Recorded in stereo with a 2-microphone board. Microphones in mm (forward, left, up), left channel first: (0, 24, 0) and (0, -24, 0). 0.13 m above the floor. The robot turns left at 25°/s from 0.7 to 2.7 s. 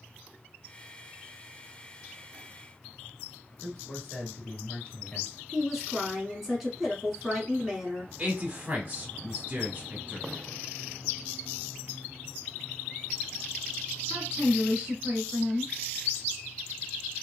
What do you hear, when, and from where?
3.6 s a man speaking: 30° left (ahead or behind), 1.9 m
5.5 s a woman speaking: 5° right (ahead or behind), 1.2 m
8.2 s a man speaking: 25° right (ahead or behind), 1.3 m
14.1 s a woman speaking: 25° right (ahead or behind), 1.7 m